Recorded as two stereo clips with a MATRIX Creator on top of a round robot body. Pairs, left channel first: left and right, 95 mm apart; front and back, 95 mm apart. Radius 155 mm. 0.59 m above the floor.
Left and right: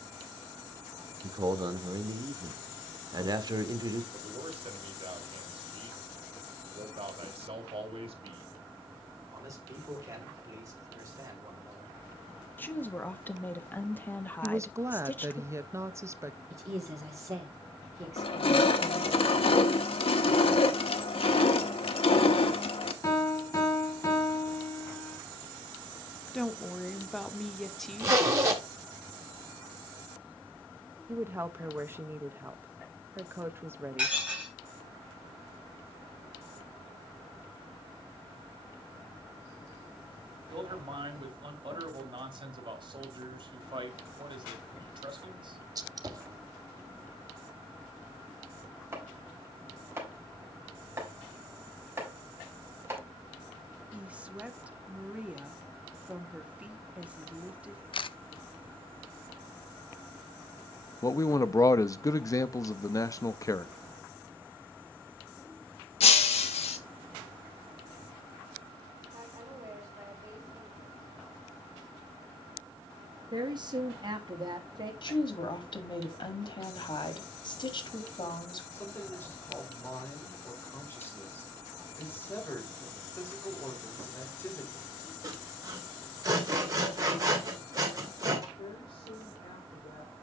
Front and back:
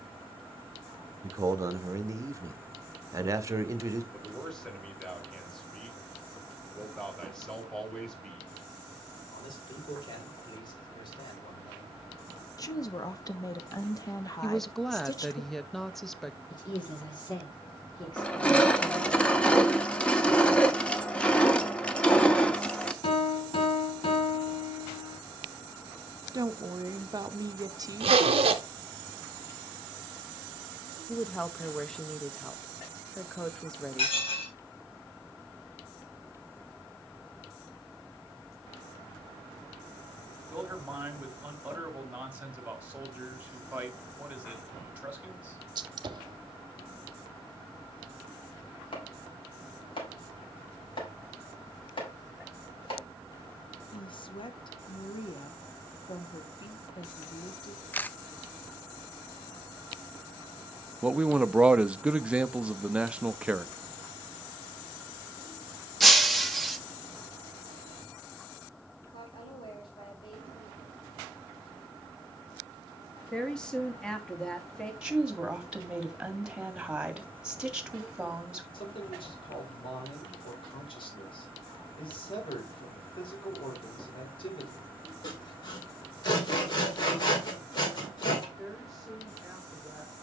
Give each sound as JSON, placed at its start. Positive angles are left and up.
{"t": 1.2, "sound": "a man speaking", "azimuth_deg": -125, "distance_m": 1.0}
{"t": 4.1, "sound": "a man speaking", "azimuth_deg": -85, "distance_m": 2.5}
{"t": 9.3, "sound": "a man speaking", "azimuth_deg": -35, "distance_m": 3.0}
{"t": 12.6, "sound": "a woman speaking", "azimuth_deg": 30, "distance_m": 1.1}
{"t": 14.4, "sound": "a woman speaking", "azimuth_deg": -85, "distance_m": 0.6}
{"t": 16.5, "sound": "a woman speaking", "azimuth_deg": -35, "distance_m": 2.5}
{"t": 18.2, "sound": "crushing", "azimuth_deg": 80, "distance_m": 1.0}
{"t": 23.0, "sound": "a piano", "azimuth_deg": 30, "distance_m": 1.9}
{"t": 26.3, "sound": "a woman speaking", "azimuth_deg": 175, "distance_m": 0.8}
{"t": 28.0, "sound": "a zipper", "azimuth_deg": -150, "distance_m": 0.6}
{"t": 31.1, "sound": "a woman speaking", "azimuth_deg": -75, "distance_m": 0.7}
{"t": 34.0, "sound": "dishes clattering", "azimuth_deg": -10, "distance_m": 3.0}
{"t": 40.5, "sound": "a man speaking", "azimuth_deg": -110, "distance_m": 2.0}
{"t": 45.8, "sound": "a gunshot", "azimuth_deg": -140, "distance_m": 0.6}
{"t": 48.9, "sound": "chopping", "azimuth_deg": -25, "distance_m": 3.0}
{"t": 53.9, "sound": "a woman speaking", "azimuth_deg": -15, "distance_m": 1.0}
{"t": 57.9, "sound": "a camera shutter", "azimuth_deg": 70, "distance_m": 0.5}
{"t": 61.0, "sound": "a man speaking", "azimuth_deg": 110, "distance_m": 0.6}
{"t": 66.0, "sound": "breaking glass", "azimuth_deg": 90, "distance_m": 0.8}
{"t": 69.1, "sound": "a woman speaking", "azimuth_deg": -35, "distance_m": 4.0}
{"t": 73.3, "sound": "a woman speaking", "azimuth_deg": -80, "distance_m": 1.7}
{"t": 75.0, "sound": "a woman speaking", "azimuth_deg": 100, "distance_m": 2.0}
{"t": 78.7, "sound": "a man speaking", "azimuth_deg": 25, "distance_m": 4.0}
{"t": 85.2, "sound": "sawing", "azimuth_deg": -40, "distance_m": 2.5}
{"t": 88.6, "sound": "a woman speaking", "azimuth_deg": 90, "distance_m": 2.0}